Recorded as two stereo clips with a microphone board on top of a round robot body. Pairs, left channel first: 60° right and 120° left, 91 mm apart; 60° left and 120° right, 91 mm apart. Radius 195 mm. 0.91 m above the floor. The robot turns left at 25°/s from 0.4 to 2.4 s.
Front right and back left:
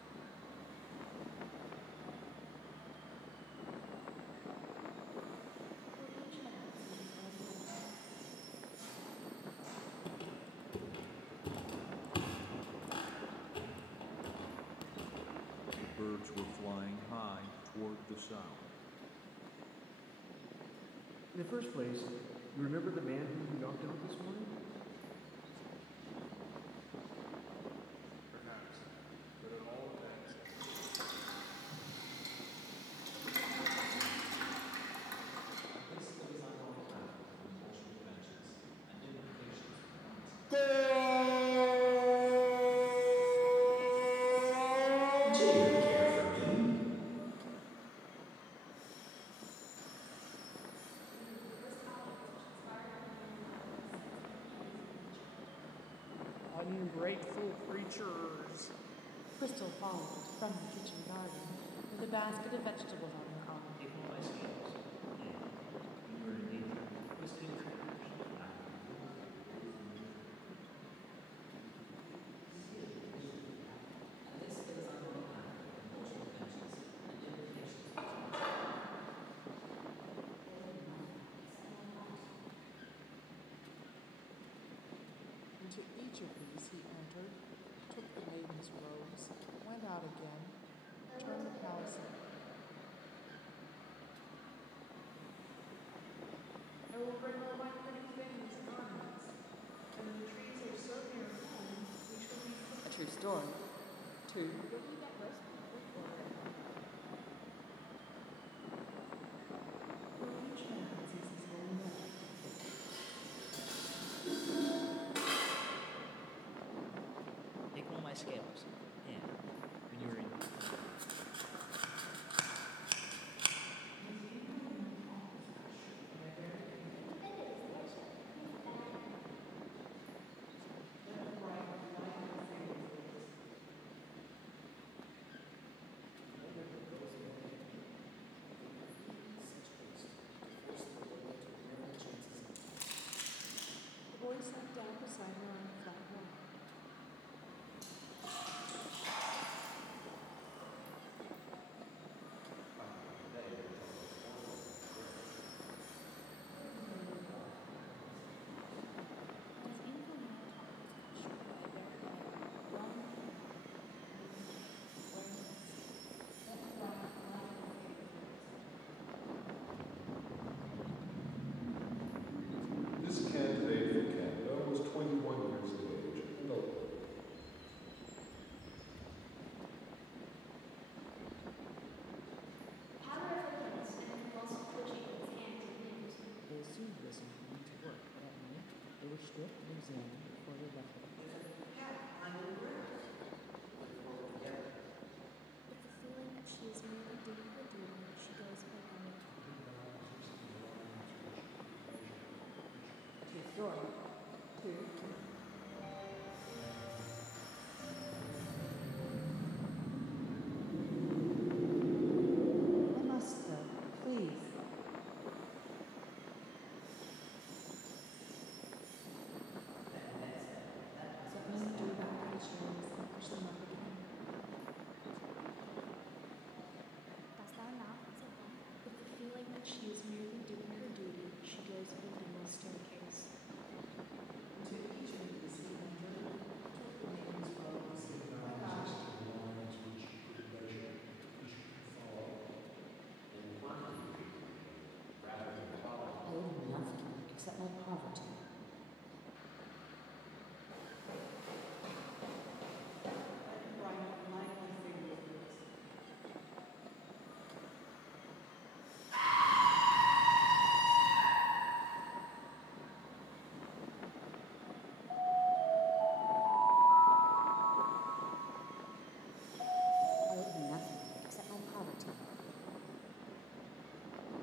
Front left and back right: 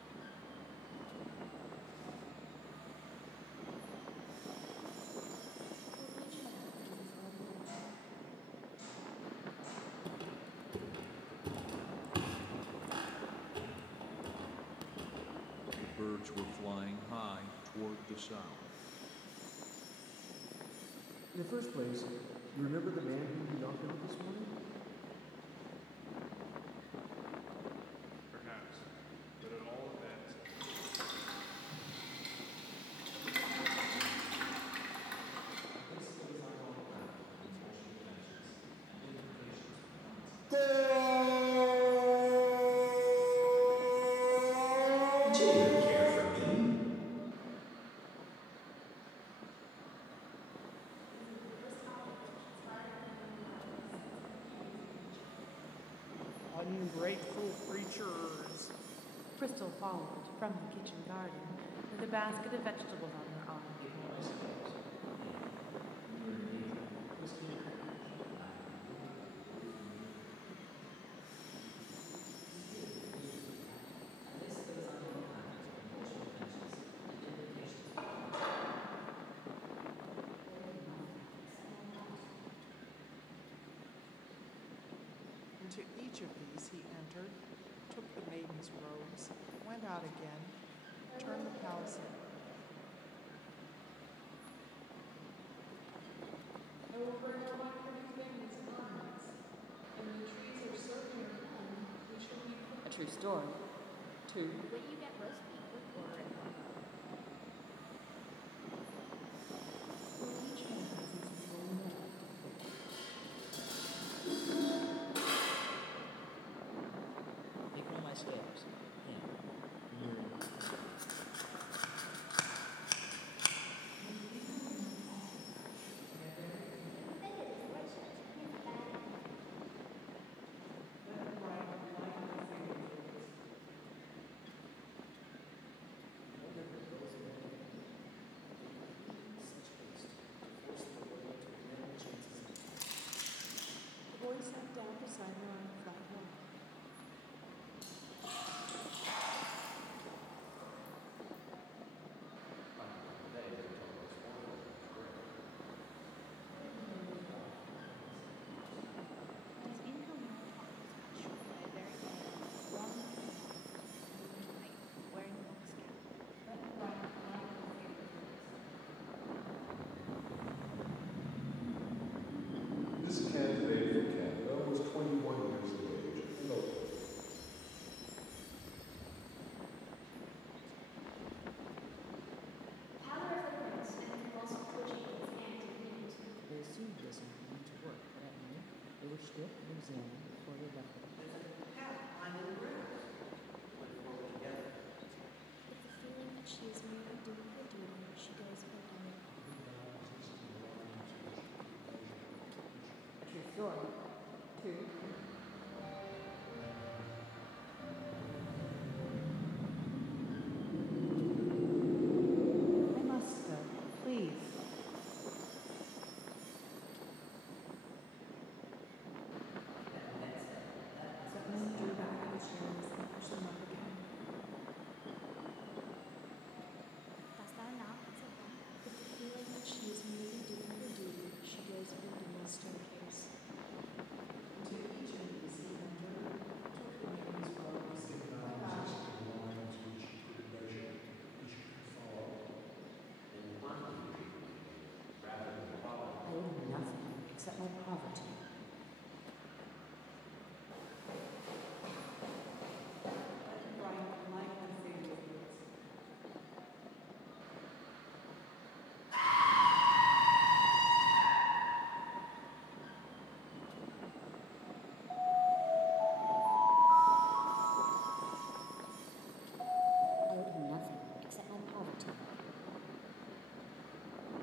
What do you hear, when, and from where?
6.0 s a woman speaking: 50° left, 2 m
7.7 s footsteps: 80° left, 2 m; by 9.9 s 70° left, 4 m
10.1 s a squeak: 85° right, 0.7 m
15.8 s a man speaking: 20° right, 0.5 m
21.3 s a man speaking: 165° right, 0.7 m
28.3 s a man speaking: 160° left, 1.1 m
30.4 s boiling: 165° left, 1.4 m
35.7 s a man speaking: 90° left, 3.5 m
40.5 s a shout: 135° right, 0.8 m
45.2 s a man speaking: 145° left, 3.5 m
51.1 s a woman speaking: 95° left, 3 m
56.5 s a woman speaking: straight ahead, 0.5 m
59.4 s a woman speaking: 50° right, 0.7 m
63.8 s a man speaking: 165° right, 2.5 m
68.7 s a man speaking: 45° left, 1.6 m
72.5 s a man speaking: 45° left, 3 m
74.2 s a man speaking: 110° left, 4 m
78.0 s dishes clattering: 15° left, 1.5 m
80.5 s a woman speaking: 95° left, 2.5 m
85.6 s a woman speaking: 35° right, 0.5 m
91.1 s a woman speaking: 70° left, 3.5 m
96.9 s a woman speaking: 130° right, 1.1 m
102.8 s a woman speaking: 90° right, 0.6 m
104.6 s a woman speaking: 30° right, 0.7 m
110.2 s a woman speaking: 55° left, 1.9 m
112.6 s dishes clattering: 35° left, 2.0 m
117.7 s a man speaking: 30° left, 0.6 m
120.4 s scissors: 100° left, 0.7 m
124.0 s a woman speaking: 105° left, 3.5 m
126.9 s a woman speaking: 30° right, 1.2 m
131.1 s a woman speaking: 165° left, 3.5 m
136.3 s a man speaking: 100° left, 1.7 m
142.6 s crumpling: 5° left, 1.1 m
144.1 s a woman speaking: 90° right, 0.8 m
147.8 s a splash: 75° left, 2.5 m
152.8 s a man speaking: 175° left, 1.8 m
156.5 s a man speaking: 145° left, 4 m
159.6 s a woman speaking: 40° right, 0.8 m
166.5 s a woman speaking: 20° right, 2.0 m
169.7 s a whoosh: 175° left, 1.0 m
173.0 s a man speaking: 5° left, 1.7 m
176.7 s a bird: 175° left, 1.6 m
182.9 s a woman speaking: 110° left, 2.5 m
186.5 s a man speaking: 85° right, 0.5 m
191.2 s a man speaking: 135° left, 2.5 m
195.7 s a woman speaking: 55° left, 0.6 m
199.2 s a man speaking: 170° right, 1.9 m
203.2 s a woman speaking: 170° left, 0.7 m
205.0 s a piano: 30° left, 1.4 m
208.2 s a whoosh: 55° left, 1.4 m
212.9 s a woman speaking: 165° left, 0.5 m
219.9 s a man speaking: 65° left, 3 m
221.3 s a woman speaking: 120° left, 0.8 m
227.4 s a woman speaking: 145° left, 0.7 m
228.8 s a woman speaking: 45° left, 1.0 m
234.5 s a woman speaking: 100° left, 3 m
237.9 s a man speaking: 120° left, 3 m
243.3 s a man speaking: 130° left, 3.5 m
246.2 s a woman speaking: 120° left, 1.4 m
250.7 s running footsteps: 130° left, 3.5 m; by 253.2 s 110° left, 1.8 m
253.5 s a woman speaking: 170° left, 2.5 m
259.1 s a scream: 95° left, 3.5 m
265.1 s an alarm: 120° left, 2.0 m
270.3 s a woman speaking: 110° right, 0.6 m